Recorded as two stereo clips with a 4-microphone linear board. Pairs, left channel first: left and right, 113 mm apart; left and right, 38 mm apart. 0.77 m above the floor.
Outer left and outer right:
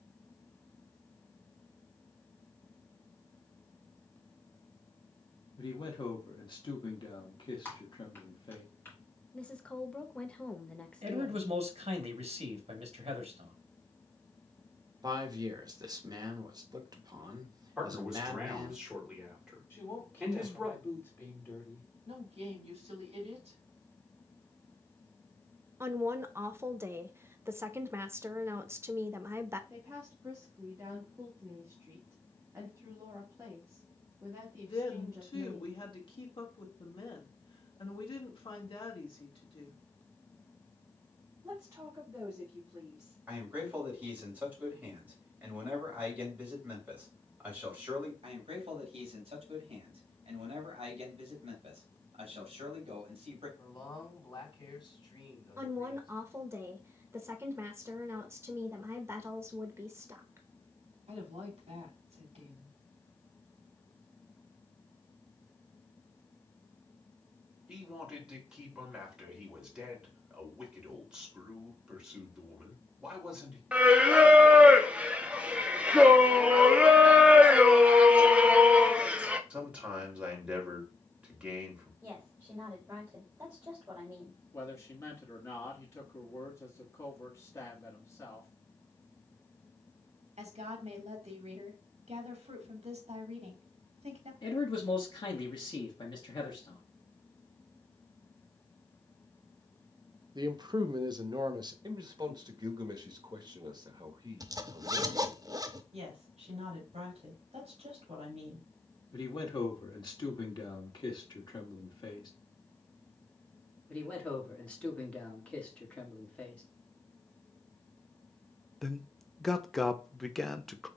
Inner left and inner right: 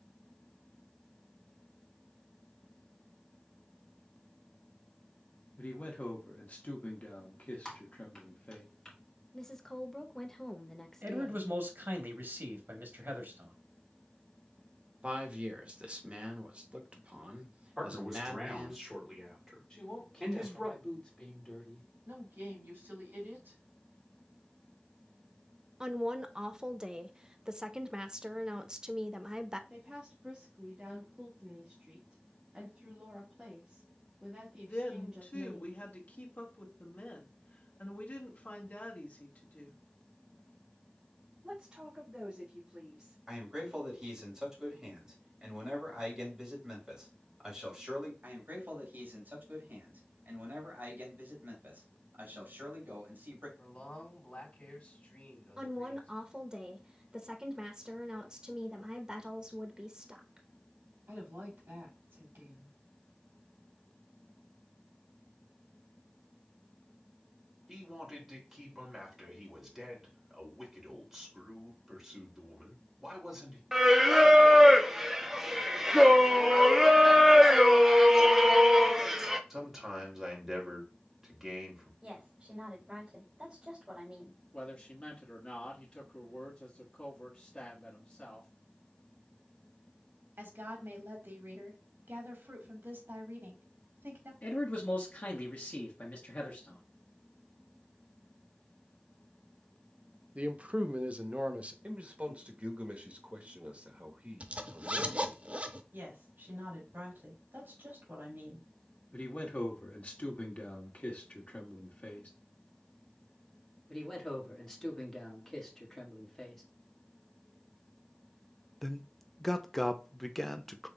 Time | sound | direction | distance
5.6 | a man speaking | 45° left (ahead or behind) | 1.1 m
7.7 | typing on a keyboard | 20° left (ahead or behind) | 2 m
9.3 | a woman speaking | 10° left (ahead or behind) | 0.7 m
11.0 | a man speaking | 70° right (ahead or behind) | 1.1 m
15.0 | a man speaking | 35° right (ahead or behind) | 1.0 m
17.8 | a man speaking | 5° right (ahead or behind) | 3 m
19.7 | a woman speaking | 20° left (ahead or behind) | 2.5 m
22.1 | a woman speaking | 65° right (ahead or behind) | 3 m
25.8 | a woman speaking | 20° right (ahead or behind) | 0.5 m
29.7 | a woman speaking | 25° right (ahead or behind) | 1.6 m
34.6 | a woman speaking | 50° left (ahead or behind) | 1.6 m
41.4 | a woman speaking | 25° right (ahead or behind) | 3 m
43.3 | a man speaking | 15° right (ahead or behind) | 3 m
48.2 | a man speaking | 60° right (ahead or behind) | 3 m
53.6 | a man speaking | 45° left (ahead or behind) | 3 m
55.6 | a woman speaking | 20° right (ahead or behind) | 0.8 m
61.1 | a woman speaking | 65° right (ahead or behind) | 3 m
67.7 | a man speaking | 5° right (ahead or behind) | 2 m
73.7 | singing | 10° right (ahead or behind) | 0.6 m
79.5 | a man speaking | 10° right (ahead or behind) | 2.5 m
82.0 | a woman speaking | 20° right (ahead or behind) | 3.5 m
84.5 | a man speaking | 25° left (ahead or behind) | 1.5 m
90.4 | a woman speaking | 70° right (ahead or behind) | 1.6 m
94.4 | a man speaking | 40° left (ahead or behind) | 1.2 m
100.3 | a man speaking | 40° right (ahead or behind) | 0.6 m
101.8 | a man speaking | 40° right (ahead or behind) | 1.0 m
104.4 | a zipper | 30° right (ahead or behind) | 0.5 m
105.9 | a woman speaking | 65° right (ahead or behind) | 3.5 m
109.1 | a man speaking | 40° left (ahead or behind) | 1.6 m
113.9 | a man speaking | 10° left (ahead or behind) | 1.7 m
118.8 | a man speaking | centre (ahead or behind) | 0.5 m